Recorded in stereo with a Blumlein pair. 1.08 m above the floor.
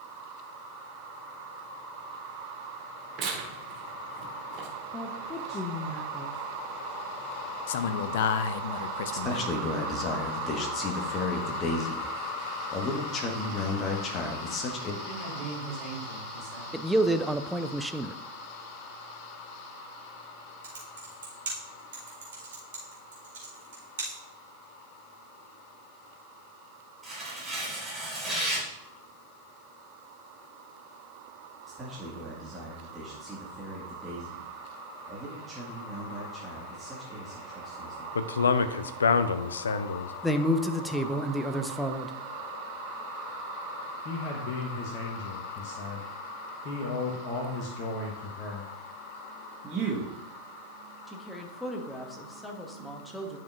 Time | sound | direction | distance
3.2 | tearing paper | 35° right | 1.5 m
4.9 | a woman speaking | 25° left | 1.0 m
7.7 | a man speaking | 55° left | 0.5 m
9.1 | a man speaking | 30° left | 1.5 m
15.0 | a man speaking | 25° right | 4.5 m
16.7 | a man speaking | straight ahead | 0.5 m
20.6 | typing on a keyboard | 60° right | 2.5 m
27.0 | tearing paper | 10° right | 3.5 m
31.7 | a man speaking | 15° right | 1.9 m
38.1 | a man speaking | 70° left | 0.5 m
40.2 | a man speaking | 5° left | 0.7 m
44.0 | a man speaking | 40° left | 1.2 m
49.6 | a man speaking | 25° right | 1.7 m
51.1 | a woman speaking | straight ahead | 1.4 m